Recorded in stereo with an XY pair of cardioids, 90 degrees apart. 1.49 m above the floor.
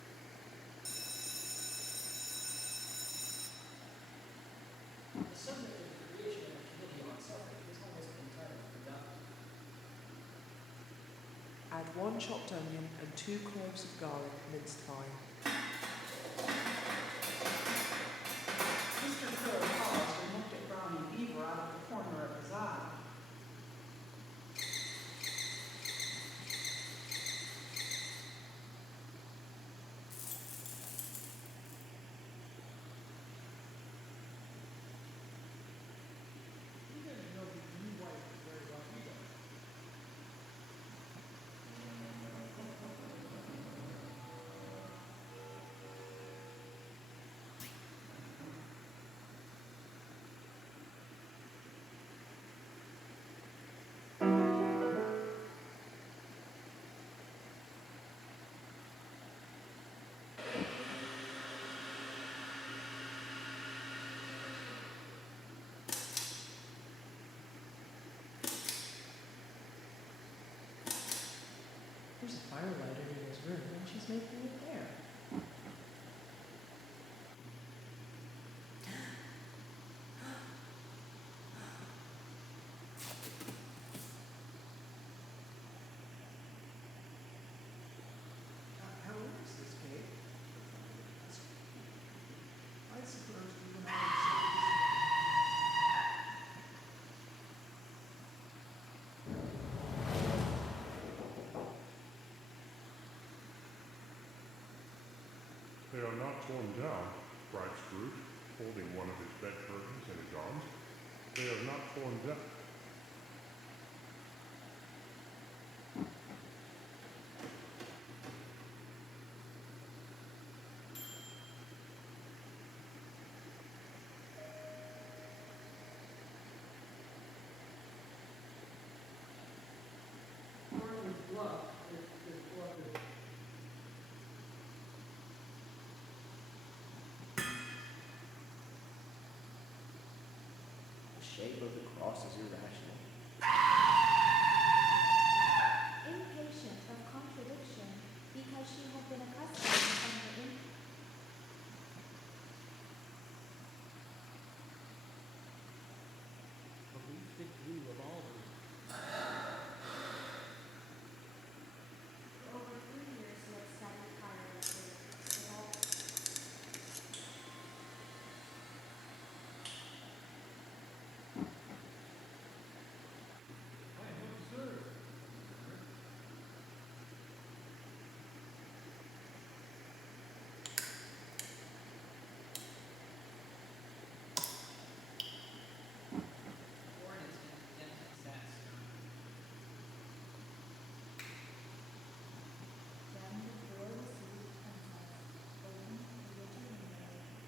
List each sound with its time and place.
0.8 s a bell: 5° left, 0.6 m
5.3 s a man speaking: 15° left, 3 m
11.7 s a woman speaking: 60° left, 0.8 m
15.4 s dishes clattering: 50° right, 1.5 m
19.0 s a woman speaking: 25° left, 2.5 m
24.6 s an alarm: 55° left, 1.0 m
30.1 s a rattle: 55° left, 0.7 m
36.9 s a woman speaking: 10° right, 1.2 m
41.7 s a squeak: 45° right, 1.4 m
47.6 s a clunk: 40° left, 0.6 m
54.2 s a piano: 35° right, 0.7 m
60.4 s a blender: 5° left, 3 m
65.9 s a camera shutter: 45° left, 1.2 m
72.2 s a woman speaking: 35° left, 1.1 m
78.8 s a gasp: 5° left, 1.4 m
83.0 s tape being pulled: 10° left, 0.9 m
88.8 s a man speaking: 20° right, 1.7 m
93.9 s a scream: 20° right, 3 m
99.3 s a whoosh: 45° left, 0.8 m
101.0 s knocking: 60° left, 0.5 m
105.9 s a man speaking: 50° right, 0.7 m
111.3 s a finger snap: 20° right, 3.5 m
117.0 s a rattle: 50° right, 1.2 m
121.0 s a microwave: 40° left, 2.0 m
124.4 s a piano: 40° right, 2 m
130.8 s a woman speaking: 20° left, 3.5 m
132.9 s tapping: 55° right, 0.6 m
137.4 s hammering: 30° right, 1.0 m
141.2 s a man speaking: 65° left, 1.0 m
143.4 s a scream: 70° right, 0.8 m
146.0 s a woman speaking: 25° left, 1.0 m
149.5 s a whoosh: 50° left, 0.5 m
156.9 s a man speaking: 10° right, 1.0 m
158.9 s breathing: 40° right, 1.1 m
162.4 s a woman speaking: 5° left, 1.7 m
164.6 s tapping: 5° left, 0.5 m
167.1 s a buzzer: 30° right, 1.3 m
173.9 s a man speaking: 15° left, 3 m
180.7 s crushing: 25° right, 0.7 m
187.0 s a man speaking: 15° left, 2 m
191.2 s a finger snap: 40° left, 1.7 m
193.1 s a woman speaking: 10° right, 2.5 m